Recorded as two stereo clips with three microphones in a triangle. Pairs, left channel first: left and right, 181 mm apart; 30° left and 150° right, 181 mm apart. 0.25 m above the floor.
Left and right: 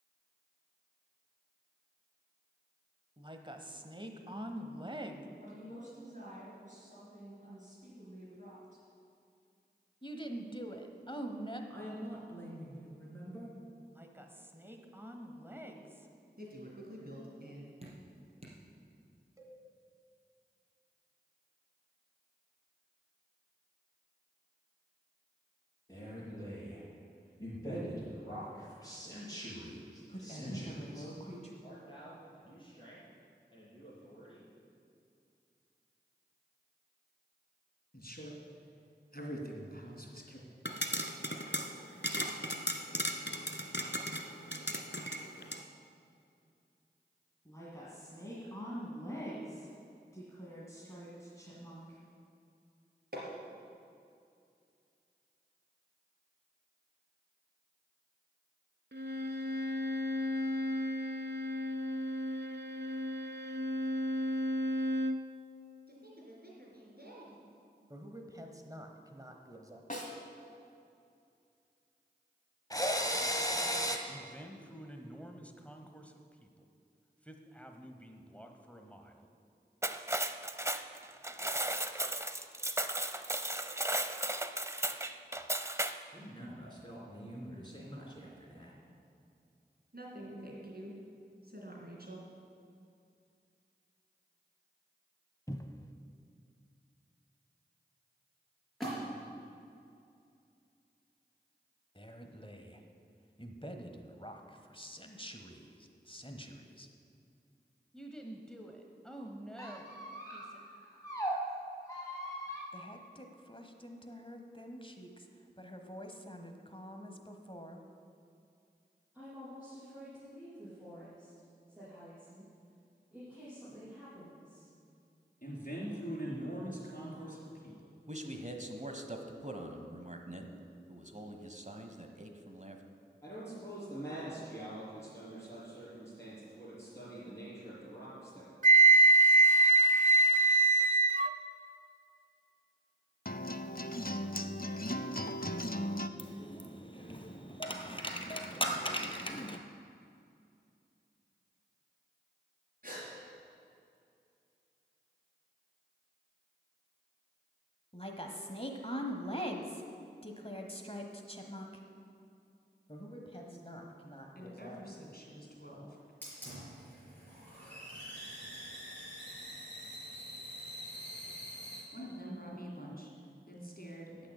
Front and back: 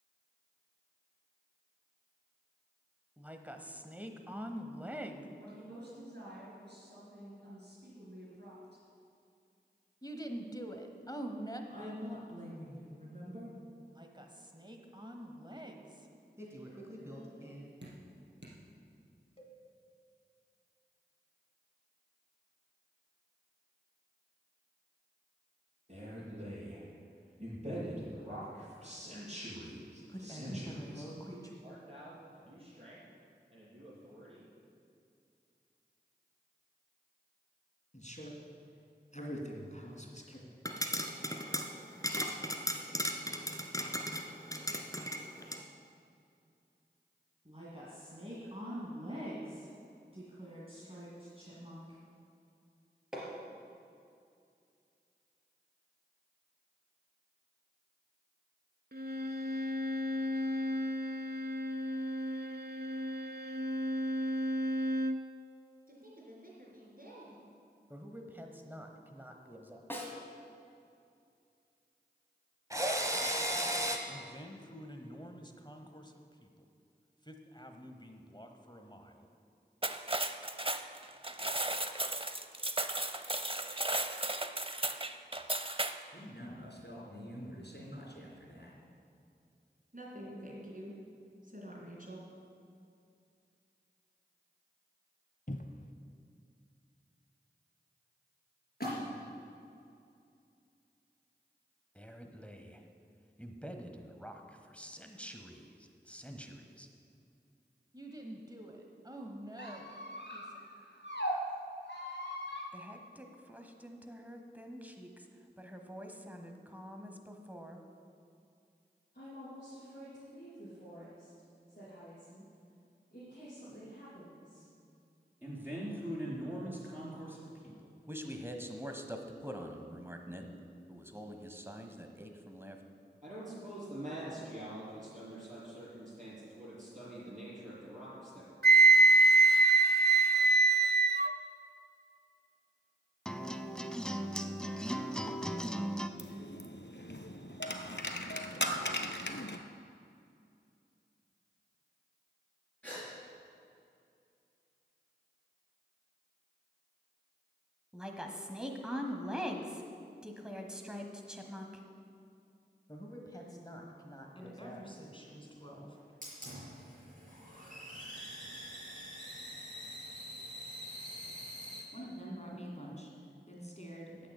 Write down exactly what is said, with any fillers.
Like a snake on leg. You didn't do it. Own. I am not blaming you, remember? Like a snake on legs. Could any other little creature? In short, everything in the house was killed. Like a snake on legs, declared Striped Chipmunk. For who repents not cannot be absolved. And then through an enormous concourse of people, Fifth Avenue being blocked for a mile. None of us felt the humor to say much after that. Nothing, thank you, said Aunt Rachel. There it lay, embedded in the rock for centuries and centuries. You didn't do it. Oh no. The hectic flushed into her thin cheeks, but her voice sounded calm as before. I'm almost afraid to leave the forest, said Hyacinth, in case something happens. And then through an enormous concourse of people. Wish we had some more stuff to put on him, remarked Ned, who was holding his sides that ached from laughter. I don't suppose the maths geologist under such circumstances would have studied the nature of the rocks there. Like a snake on legs, declared Striped Chipmunk. For who repents not cannot be absolved. And ever since she was twelve. One of them brought me lunch, then stared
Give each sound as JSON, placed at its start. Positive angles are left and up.
{"t": 3.2, "sound": "a woman speaking", "azimuth_deg": -75, "distance_m": 1.0}
{"t": 5.4, "sound": "a woman speaking", "azimuth_deg": -135, "distance_m": 4.5}
{"t": 10.0, "sound": "a woman speaking", "azimuth_deg": 70, "distance_m": 1.0}
{"t": 11.7, "sound": "a woman speaking", "azimuth_deg": 165, "distance_m": 3.5}
{"t": 13.9, "sound": "a woman speaking", "azimuth_deg": -150, "distance_m": 1.2}
{"t": 16.4, "sound": "a man speaking", "azimuth_deg": -75, "distance_m": 3.0}
{"t": 17.8, "sound": "dripping", "azimuth_deg": -145, "distance_m": 3.5}
{"t": 19.4, "sound": "a cowbell", "azimuth_deg": -20, "distance_m": 1.4}
{"t": 25.9, "sound": "a man speaking", "azimuth_deg": 160, "distance_m": 6.0}
{"t": 30.1, "sound": "a woman speaking", "azimuth_deg": 85, "distance_m": 1.3}
{"t": 31.6, "sound": "a man speaking", "azimuth_deg": 150, "distance_m": 5.5}
{"t": 37.9, "sound": "a man speaking", "azimuth_deg": 70, "distance_m": 2.0}
{"t": 40.6, "sound": "a pop", "azimuth_deg": 100, "distance_m": 1.0}
{"t": 47.5, "sound": "a woman speaking", "azimuth_deg": 160, "distance_m": 2.0}
{"t": 53.1, "sound": "hammering", "azimuth_deg": -65, "distance_m": 3.5}
{"t": 58.9, "sound": "a violin", "azimuth_deg": -115, "distance_m": 0.6}
{"t": 65.9, "sound": "a woman speaking", "azimuth_deg": -115, "distance_m": 3.5}
{"t": 67.9, "sound": "a man speaking", "azimuth_deg": -95, "distance_m": 1.2}
{"t": 69.9, "sound": "a snare drum", "azimuth_deg": 105, "distance_m": 1.9}
{"t": 72.7, "sound": "a drill", "azimuth_deg": 150, "distance_m": 1.2}
{"t": 74.1, "sound": "a man speaking", "azimuth_deg": 20, "distance_m": 1.0}
{"t": 79.8, "sound": "cutlery clinking", "azimuth_deg": -150, "distance_m": 0.6}
{"t": 86.1, "sound": "a man speaking", "azimuth_deg": 25, "distance_m": 3.5}
{"t": 89.9, "sound": "a woman speaking", "azimuth_deg": -115, "distance_m": 3.0}
{"t": 95.5, "sound": "a cupboard door", "azimuth_deg": 25, "distance_m": 0.7}
{"t": 98.8, "sound": "a splash", "azimuth_deg": 0, "distance_m": 4.5}
{"t": 102.0, "sound": "a man speaking", "azimuth_deg": 105, "distance_m": 1.1}
{"t": 107.9, "sound": "a woman speaking", "azimuth_deg": 170, "distance_m": 1.0}
{"t": 109.6, "sound": "a squeak", "azimuth_deg": 15, "distance_m": 4.5}
{"t": 112.7, "sound": "a woman speaking", "azimuth_deg": 135, "distance_m": 1.2}
{"t": 119.1, "sound": "a woman speaking", "azimuth_deg": -10, "distance_m": 6.0}
{"t": 125.4, "sound": "a man speaking", "azimuth_deg": 130, "distance_m": 3.5}
{"t": 128.1, "sound": "a man speaking", "azimuth_deg": -80, "distance_m": 1.2}
{"t": 133.2, "sound": "a man speaking", "azimuth_deg": 165, "distance_m": 6.0}
{"t": 138.6, "sound": "a flute", "azimuth_deg": -130, "distance_m": 0.6}
{"t": 143.2, "sound": "a guitar", "azimuth_deg": 115, "distance_m": 0.6}
{"t": 146.2, "sound": "a dropped coin", "azimuth_deg": 30, "distance_m": 1.0}
{"t": 152.8, "sound": "a gasp", "azimuth_deg": -50, "distance_m": 5.5}
{"t": 157.9, "sound": "a woman speaking", "azimuth_deg": 125, "distance_m": 1.1}
{"t": 162.9, "sound": "a man speaking", "azimuth_deg": 80, "distance_m": 1.3}
{"t": 164.3, "sound": "a woman speaking", "azimuth_deg": 85, "distance_m": 3.0}
{"t": 166.2, "sound": "a hiss", "azimuth_deg": 170, "distance_m": 5.5}
{"t": 171.9, "sound": "a woman speaking", "azimuth_deg": 75, "distance_m": 2.5}